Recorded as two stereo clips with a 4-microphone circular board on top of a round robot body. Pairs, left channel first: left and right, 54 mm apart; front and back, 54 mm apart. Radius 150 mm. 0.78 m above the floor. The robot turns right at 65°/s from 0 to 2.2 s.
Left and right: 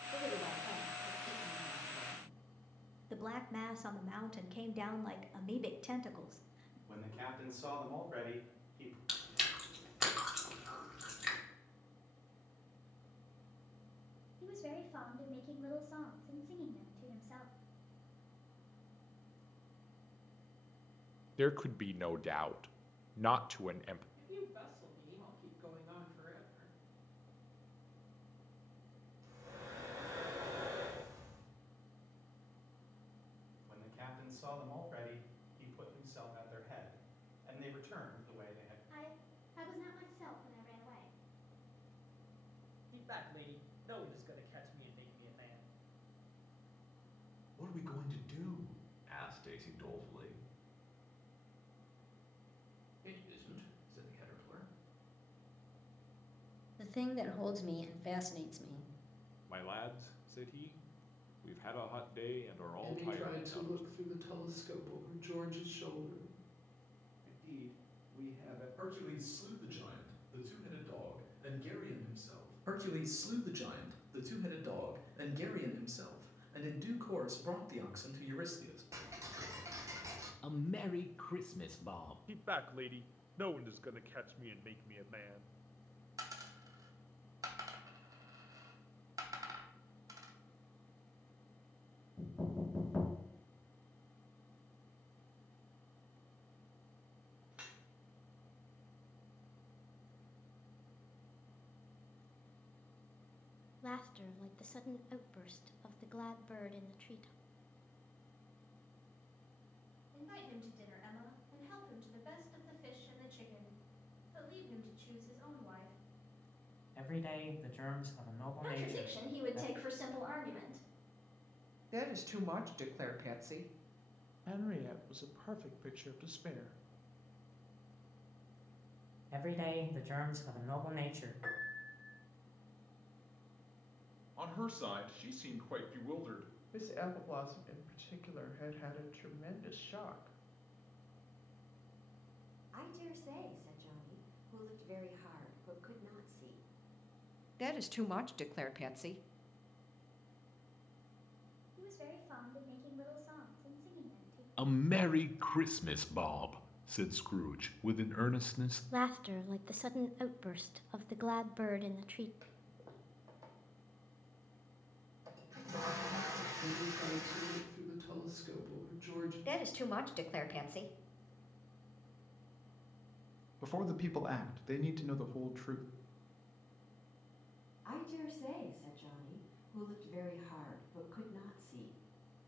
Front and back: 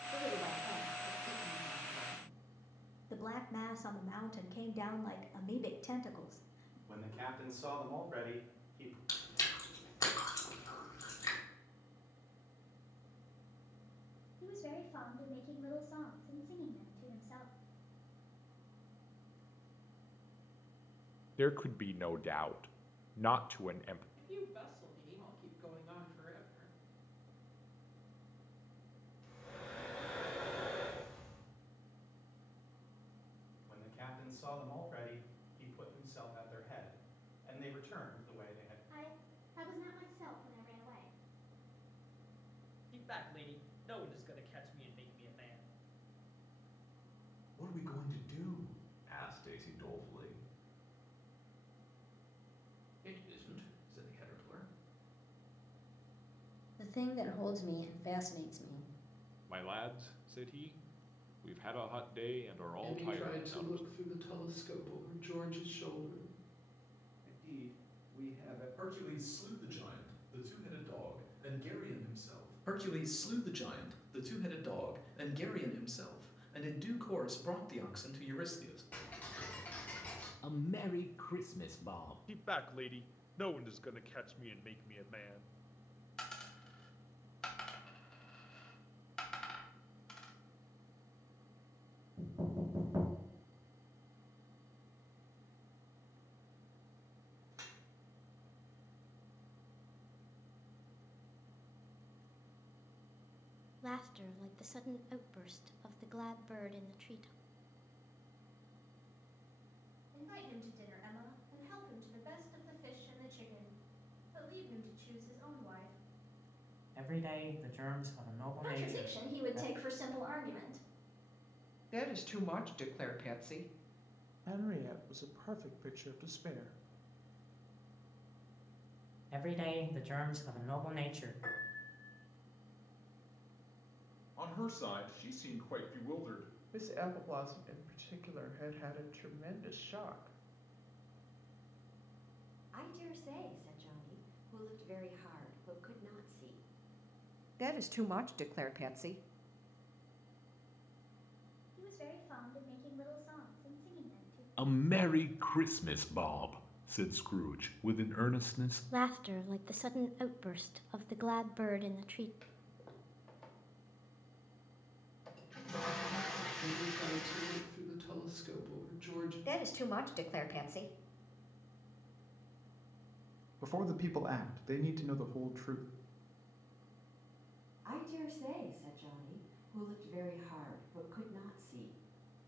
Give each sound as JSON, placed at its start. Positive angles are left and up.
{"t": 0.1, "sound": "a woman speaking", "azimuth_deg": 100, "distance_m": 2.0}
{"t": 3.1, "sound": "a woman speaking", "azimuth_deg": -15, "distance_m": 1.3}
{"t": 6.9, "sound": "a man speaking", "azimuth_deg": -145, "distance_m": 3.5}
{"t": 9.1, "sound": "chewing", "azimuth_deg": -5, "distance_m": 2.0}
{"t": 14.4, "sound": "a woman speaking", "azimuth_deg": -5, "distance_m": 1.6}
{"t": 21.4, "sound": "a man speaking", "azimuth_deg": -10, "distance_m": 0.5}
{"t": 24.2, "sound": "a woman speaking", "azimuth_deg": -90, "distance_m": 3.0}
{"t": 29.2, "sound": "breathing", "azimuth_deg": -75, "distance_m": 1.8}
{"t": 33.7, "sound": "a man speaking", "azimuth_deg": -50, "distance_m": 3.5}
{"t": 38.9, "sound": "a woman speaking", "azimuth_deg": -175, "distance_m": 2.5}
{"t": 42.9, "sound": "a man speaking", "azimuth_deg": -95, "distance_m": 1.5}
{"t": 47.6, "sound": "a man speaking", "azimuth_deg": 5, "distance_m": 2.0}
{"t": 53.0, "sound": "a man speaking", "azimuth_deg": -130, "distance_m": 2.5}
{"t": 56.8, "sound": "a woman speaking", "azimuth_deg": 0, "distance_m": 1.2}
{"t": 59.5, "sound": "a man speaking", "azimuth_deg": 115, "distance_m": 0.8}
{"t": 62.8, "sound": "a woman speaking", "azimuth_deg": -60, "distance_m": 3.0}
{"t": 67.2, "sound": "a man speaking", "azimuth_deg": -135, "distance_m": 2.5}
{"t": 68.8, "sound": "a man speaking", "azimuth_deg": -145, "distance_m": 4.5}
{"t": 72.7, "sound": "a man speaking", "azimuth_deg": -85, "distance_m": 2.0}
{"t": 78.9, "sound": "ticking", "azimuth_deg": -65, "distance_m": 0.7}
{"t": 80.4, "sound": "a man speaking", "azimuth_deg": 20, "distance_m": 0.6}
{"t": 82.3, "sound": "a man speaking", "azimuth_deg": -65, "distance_m": 0.6}
{"t": 86.2, "sound": "a dropped coin", "azimuth_deg": -80, "distance_m": 0.9}
{"t": 92.2, "sound": "knocking", "azimuth_deg": 165, "distance_m": 4.0}
{"t": 97.5, "sound": "dripping", "azimuth_deg": -160, "distance_m": 1.4}
{"t": 103.8, "sound": "a woman speaking", "azimuth_deg": 115, "distance_m": 0.9}
{"t": 110.1, "sound": "a woman speaking", "azimuth_deg": -160, "distance_m": 4.5}
{"t": 117.0, "sound": "a man speaking", "azimuth_deg": 150, "distance_m": 1.8}
{"t": 118.6, "sound": "a woman speaking", "azimuth_deg": -150, "distance_m": 2.5}
{"t": 121.9, "sound": "a woman speaking", "azimuth_deg": -70, "distance_m": 1.2}
{"t": 124.5, "sound": "a woman speaking", "azimuth_deg": -160, "distance_m": 1.0}
{"t": 129.3, "sound": "a man speaking", "azimuth_deg": -105, "distance_m": 1.5}
{"t": 131.4, "sound": "a piano", "azimuth_deg": -30, "distance_m": 2.0}
{"t": 134.4, "sound": "a man speaking", "azimuth_deg": -25, "distance_m": 1.6}
{"t": 136.7, "sound": "a woman speaking", "azimuth_deg": 140, "distance_m": 1.2}
{"t": 142.7, "sound": "a woman speaking", "azimuth_deg": -125, "distance_m": 1.7}
{"t": 147.6, "sound": "a woman speaking", "azimuth_deg": 180, "distance_m": 0.5}
{"t": 151.8, "sound": "a woman speaking", "azimuth_deg": -55, "distance_m": 2.0}
{"t": 154.6, "sound": "a man speaking", "azimuth_deg": 35, "distance_m": 0.7}
{"t": 158.9, "sound": "a woman speaking", "azimuth_deg": -135, "distance_m": 0.6}
{"t": 162.4, "sound": "a toilet flushing", "azimuth_deg": -80, "distance_m": 1.3}
{"t": 166.6, "sound": "a woman speaking", "azimuth_deg": -110, "distance_m": 2.5}
{"t": 169.4, "sound": "a woman speaking", "azimuth_deg": 30, "distance_m": 1.3}
{"t": 173.6, "sound": "a man speaking", "azimuth_deg": 180, "distance_m": 1.0}
{"t": 177.8, "sound": "a woman speaking", "azimuth_deg": 150, "distance_m": 1.7}